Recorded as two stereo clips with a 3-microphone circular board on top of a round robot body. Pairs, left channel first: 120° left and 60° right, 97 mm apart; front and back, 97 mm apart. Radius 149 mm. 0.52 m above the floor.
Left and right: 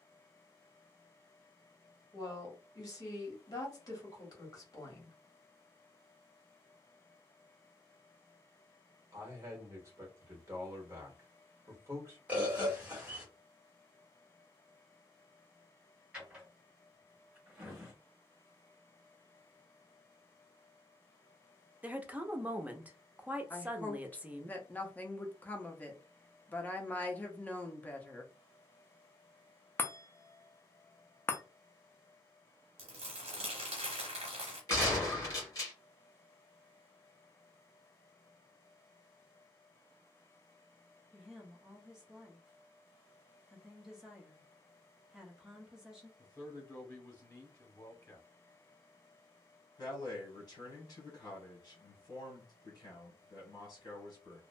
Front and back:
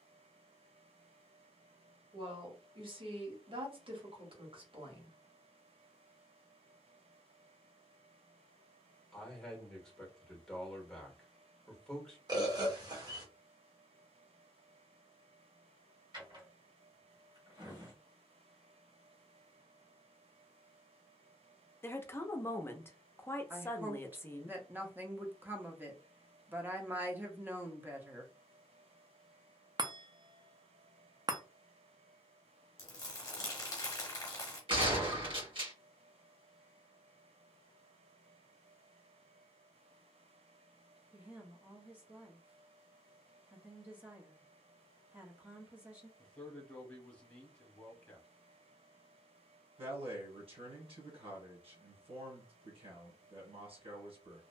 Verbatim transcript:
Well, you see, that's difficult to explain. I hadn't expected a dollar back. For folks... There had come a moment, quite I suddenly it seemed, that nothing would come of it, but I might have known better. Him all his life, nothing desired, had upon possession. The third adobe was neat and well kept. Valet, returning to the cottage, informed the Count that Moscow was brick.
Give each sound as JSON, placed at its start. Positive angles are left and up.
{"t": 2.1, "sound": "a woman speaking", "azimuth_deg": 170, "distance_m": 1.4}
{"t": 9.1, "sound": "a man speaking", "azimuth_deg": -75, "distance_m": 1.4}
{"t": 12.3, "sound": "a bird", "azimuth_deg": -135, "distance_m": 1.1}
{"t": 16.1, "sound": "a drawer", "azimuth_deg": -140, "distance_m": 1.5}
{"t": 21.8, "sound": "a woman speaking", "azimuth_deg": -10, "distance_m": 0.7}
{"t": 23.5, "sound": "a woman speaking", "azimuth_deg": 160, "distance_m": 0.9}
{"t": 29.8, "sound": "a chime", "azimuth_deg": 175, "distance_m": 0.7}
{"t": 32.8, "sound": "crumpling", "azimuth_deg": -55, "distance_m": 1.0}
{"t": 34.7, "sound": "a gunshot", "azimuth_deg": 165, "distance_m": 1.8}
{"t": 41.1, "sound": "a woman speaking", "azimuth_deg": -135, "distance_m": 1.0}
{"t": 46.2, "sound": "a man speaking", "azimuth_deg": 65, "distance_m": 1.1}
{"t": 49.8, "sound": "a man speaking", "azimuth_deg": 165, "distance_m": 1.8}